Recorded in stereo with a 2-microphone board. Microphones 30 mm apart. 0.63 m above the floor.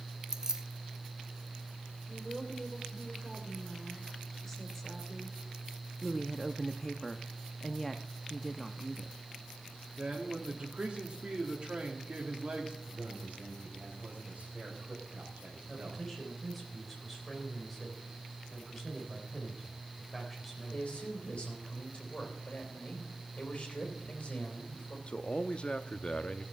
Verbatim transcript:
will be able to do without me now, she said sadly. Louis had opened the paper, and yet he did not read it. Then, when the decreasing speed of the train gave his legs... The gun was then began putting a spare clip pouch at his belt. A petition of his views was framed in the city and presented by Pennington, the factious man. They assumed this on coming to work, but at night they were stripped and examined. So always after that, I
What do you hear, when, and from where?
0.3 s keys jangling: 20° right (ahead or behind), 0.6 m
2.1 s a woman speaking: 15° left (ahead or behind), 2.5 m
6.0 s a woman speaking: 5° left (ahead or behind), 0.5 m
10.0 s a man speaking: 45° right (ahead or behind), 1.5 m
12.8 s a man speaking: 65° right (ahead or behind), 3.5 m
15.7 s a man speaking: 5° left (ahead or behind), 3.5 m
20.7 s a man speaking: 50° left (ahead or behind), 3.5 m
25.1 s a man speaking: 40° left (ahead or behind), 0.7 m